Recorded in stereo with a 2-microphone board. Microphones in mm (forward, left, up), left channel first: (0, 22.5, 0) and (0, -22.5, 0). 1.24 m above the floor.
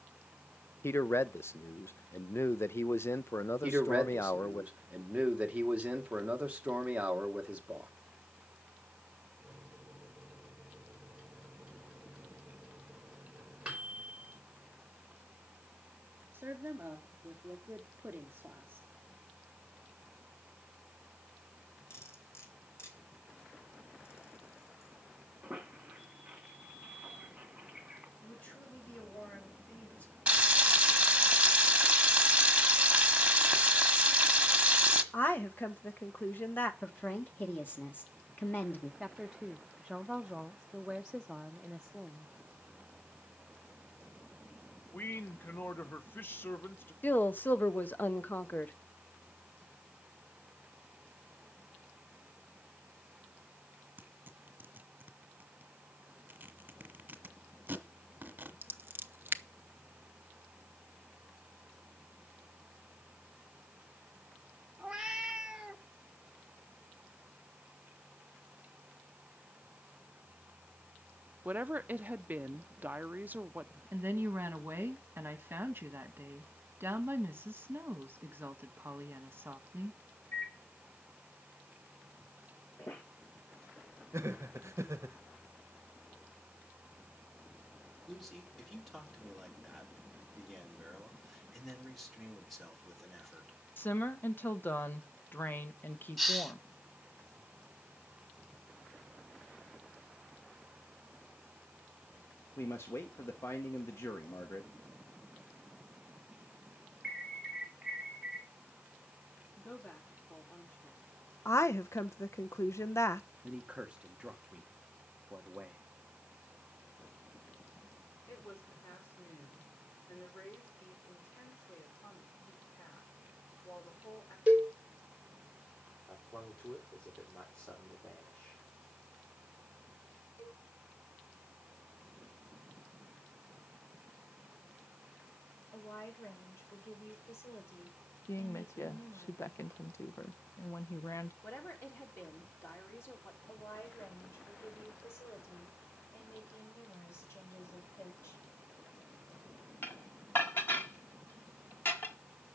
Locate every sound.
0.8 s a man speaking: 65° left (ahead or behind), 0.5 m
3.6 s a man speaking: 30° right (ahead or behind), 1.5 m
9.4 s a microwave: 15° right (ahead or behind), 5.5 m
16.3 s a woman speaking: 55° right (ahead or behind), 2.5 m
21.9 s cutlery clinking: 80° left, 3 m
25.4 s a squeak: 15° right (ahead or behind), 3 m
28.2 s a man speaking: 35° left (ahead or behind), 5.5 m
30.3 s frying: 25° right (ahead or behind), 1.4 m
35.1 s a woman speaking: 45° left (ahead or behind), 1.4 m
36.8 s a woman speaking: 40° left (ahead or behind), 1.6 m
39.0 s a woman speaking: centre (ahead or behind), 0.6 m
44.9 s a man speaking: 50° left (ahead or behind), 1.1 m
47.0 s a woman speaking: 40° left (ahead or behind), 0.8 m
54.0 s tearing paper: 40° right (ahead or behind), 1.4 m
58.6 s scissors: 50° right (ahead or behind), 0.7 m
64.8 s a cat meowing: 15° right (ahead or behind), 1.2 m
71.5 s a woman speaking: 40° right (ahead or behind), 0.6 m
73.9 s a woman speaking: 50° right (ahead or behind), 1.9 m
80.3 s a microwave: 70° left (ahead or behind), 2 m
82.8 s a squeak: 75° left (ahead or behind), 5.5 m
84.1 s laughter: 85° right, 0.9 m
88.1 s a man speaking: centre (ahead or behind), 3.5 m
93.8 s a woman speaking: 45° left (ahead or behind), 1.1 m
96.2 s a hiss: 5° left (ahead or behind), 1.5 m
102.6 s a man speaking: 75° left (ahead or behind), 1.2 m
107.0 s an alarm: 10° right (ahead or behind), 6.5 m
109.6 s a woman speaking: 50° left (ahead or behind), 2.5 m
111.5 s a woman speaking: 80° left, 0.6 m
113.4 s a man speaking: 25° right (ahead or behind), 1.2 m
118.3 s a woman speaking: 65° left (ahead or behind), 4 m
124.5 s a cowbell: 25° right (ahead or behind), 3.5 m
126.1 s a man speaking: 20° left (ahead or behind), 3 m
130.4 s a cowbell: 80° left, 5.5 m
135.7 s a woman speaking: 85° left, 4.5 m
138.3 s a woman speaking: 75° left (ahead or behind), 0.7 m
141.4 s a woman speaking: 65° left (ahead or behind), 3.5 m
143.5 s a woman speaking: 85° left, 6 m
149.8 s dishes clattering: 55° left (ahead or behind), 1.6 m